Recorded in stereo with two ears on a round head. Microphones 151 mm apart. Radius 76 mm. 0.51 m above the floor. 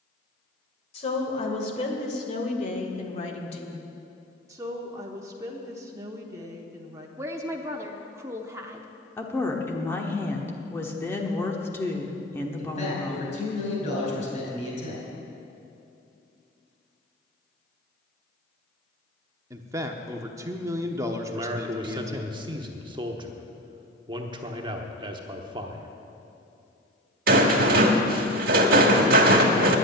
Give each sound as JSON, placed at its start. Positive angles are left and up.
{"t": 0.9, "sound": "a woman speaking", "side_deg": 40, "distance_m": 2.5}
{"t": 4.5, "sound": "a woman speaking", "side_deg": -20, "distance_m": 1.0}
{"t": 7.2, "sound": "a woman speaking", "side_deg": -15, "distance_m": 0.7}
{"t": 9.2, "sound": "a woman speaking", "side_deg": 15, "distance_m": 1.2}
{"t": 12.6, "sound": "a man speaking", "side_deg": 45, "distance_m": 5.5}
{"t": 19.5, "sound": "a man speaking", "side_deg": -20, "distance_m": 0.8}
{"t": 21.3, "sound": "a man speaking", "side_deg": -30, "distance_m": 1.0}
{"t": 27.3, "sound": "a rattle", "side_deg": -55, "distance_m": 1.3}